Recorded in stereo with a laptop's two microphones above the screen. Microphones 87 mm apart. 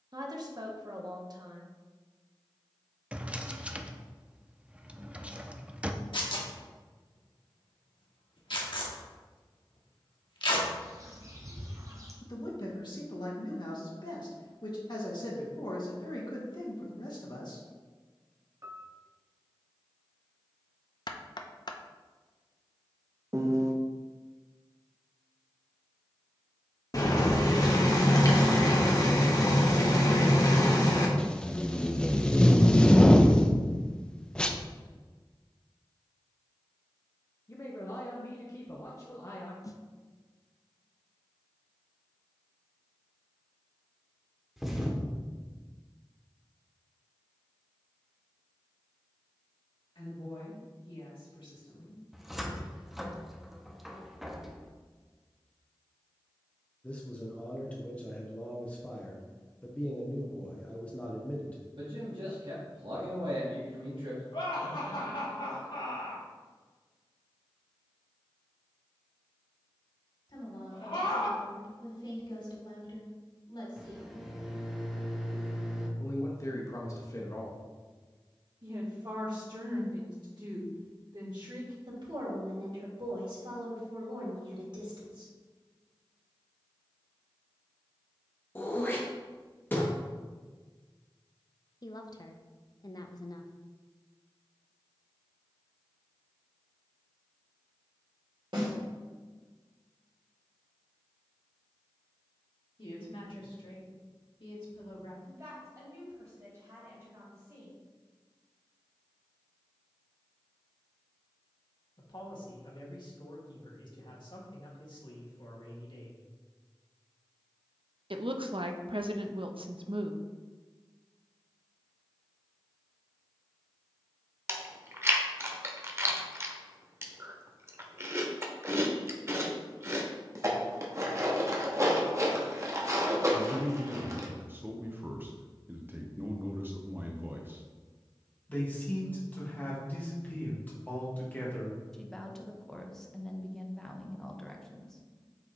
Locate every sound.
0.1 s a woman speaking: 50° right (ahead or behind), 0.9 m
3.1 s a drawer: 15° right (ahead or behind), 0.5 m
6.1 s tearing paper: 70° left (ahead or behind), 1.2 m
10.8 s a bird: 40° right (ahead or behind), 1.7 m
12.2 s a man speaking: 55° left (ahead or behind), 1.9 m
18.6 s a piano: 35° right (ahead or behind), 1.0 m
21.1 s knocking: 55° left (ahead or behind), 0.6 m
23.3 s a piano: 35° right (ahead or behind), 0.7 m
26.9 s boiling: 45° left (ahead or behind), 1.3 m
31.2 s tape being pulled: 10° left (ahead or behind), 0.6 m
37.5 s a man speaking: 35° left (ahead or behind), 0.9 m
39.6 s a snare drum: 40° left (ahead or behind), 0.5 m
44.6 s a thud: 5° right (ahead or behind), 1.4 m
50.0 s a woman speaking: 70° left (ahead or behind), 2.5 m
52.1 s a cupboard door: centre (ahead or behind), 0.5 m
56.8 s a man speaking: 15° left (ahead or behind), 0.8 m
61.8 s a man speaking: 70° right (ahead or behind), 1.3 m
64.3 s laughter: 80° left, 3 m
70.3 s a woman speaking: 60° left (ahead or behind), 3 m
73.8 s a microwave: 5° right (ahead or behind), 1.4 m
76.0 s a man speaking: 40° left (ahead or behind), 0.9 m
78.6 s a woman speaking: 65° right (ahead or behind), 3 m
81.9 s a woman speaking: 70° right (ahead or behind), 3 m
88.5 s throat clearing: 25° left (ahead or behind), 1.0 m
91.8 s a woman speaking: 50° left (ahead or behind), 0.8 m
98.5 s a snare drum: 75° right (ahead or behind), 3 m
102.8 s a woman speaking: 85° left, 1.9 m
105.2 s a woman speaking: 40° right (ahead or behind), 2.5 m
112.0 s a man speaking: 60° left (ahead or behind), 1.9 m
118.1 s a woman speaking: 80° right, 0.6 m
124.5 s chewing: 30° right (ahead or behind), 1.0 m
130.3 s dishes clattering: 35° right (ahead or behind), 0.8 m
133.3 s a man speaking: 25° right (ahead or behind), 0.7 m
138.5 s a man speaking: 20° left (ahead or behind), 1.6 m
141.9 s a woman speaking: 5° left (ahead or behind), 0.7 m